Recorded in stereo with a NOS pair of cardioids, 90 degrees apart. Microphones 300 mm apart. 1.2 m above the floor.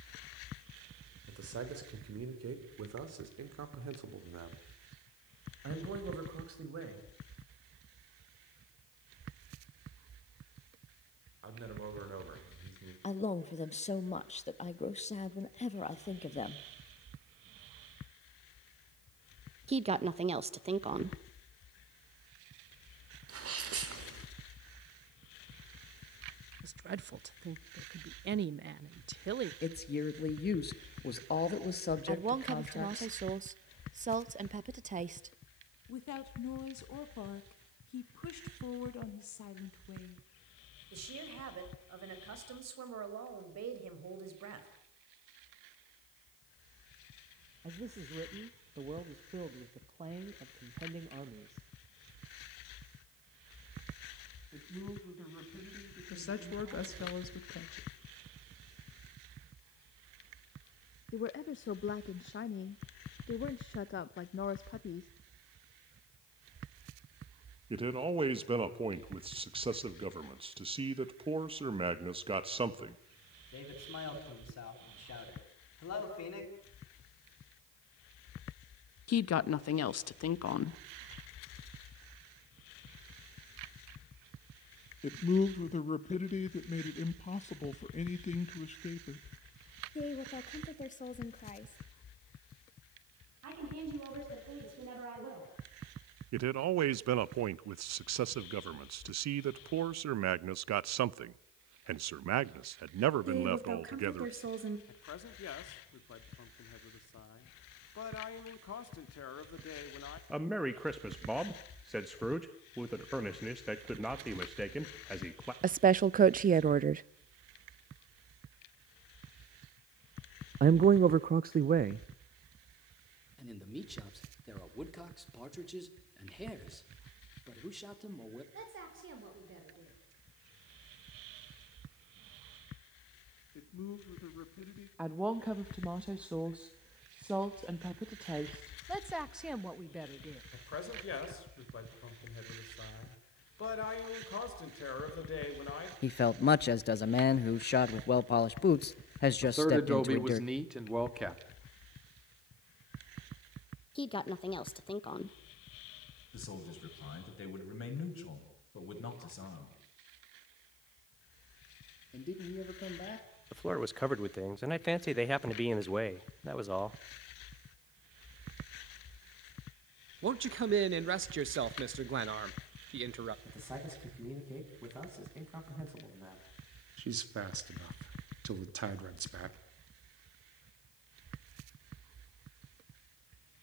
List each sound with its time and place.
1.3 s a man speaking: 50° right, 5 m; by 4.6 s 60° right, 3 m
5.6 s a man speaking: 50° right, 5.5 m
11.4 s a man speaking: 45° right, 5.5 m
13.0 s a man speaking: 20° left, 1.6 m
19.7 s a woman speaking: 20° right, 1.4 m
23.3 s a sneeze: 50° right, 5 m
26.6 s a woman speaking: 40° right, 0.6 m
29.6 s a woman speaking: 35° left, 2 m
32.1 s a woman speaking: 25° right, 0.8 m
35.9 s a woman speaking: 70° left, 1.7 m
40.9 s a woman speaking: 60° right, 5 m
47.6 s a man speaking: 20° right, 1.6 m
54.5 s a man speaking: 5° right, 8 m
56.1 s a woman speaking: 50° left, 2.5 m
61.1 s a woman speaking: 40° left, 0.8 m
67.7 s a man speaking: 20° right, 2.0 m
73.5 s a man speaking: 55° left, 8 m
79.1 s a woman speaking: 55° left, 1.2 m
85.0 s a man speaking: 25° left, 1.3 m
90.0 s a woman speaking: 25° left, 2.5 m
93.4 s a woman speaking: 60° right, 8.5 m
96.3 s a man speaking: 60° right, 0.8 m
103.3 s a woman speaking: 45° right, 3.5 m
104.9 s a man speaking: 55° left, 2.5 m
110.3 s a man speaking: straight ahead, 1.5 m
115.6 s a woman speaking: 30° right, 0.5 m
120.6 s a man speaking: 30° right, 0.6 m
123.4 s a man speaking: straight ahead, 3.5 m
128.5 s a woman speaking: 40° right, 5.5 m
133.6 s a man speaking: 70° left, 2.5 m
135.0 s a woman speaking: 5° right, 1.3 m
138.9 s a woman speaking: straight ahead, 1.5 m
140.5 s a man speaking: 45° left, 5.5 m
146.0 s a man speaking: 35° left, 0.8 m
149.4 s a man speaking: straight ahead, 3 m
153.9 s a woman speaking: 20° left, 1.3 m
156.3 s a man speaking: 45° left, 7.5 m
162.1 s a man speaking: 30° left, 3 m
163.5 s a man speaking: straight ahead, 0.8 m
170.2 s a man speaking: 40° right, 1.2 m
173.4 s a man speaking: 5° right, 9.5 m
177.0 s a man speaking: 50° right, 2 m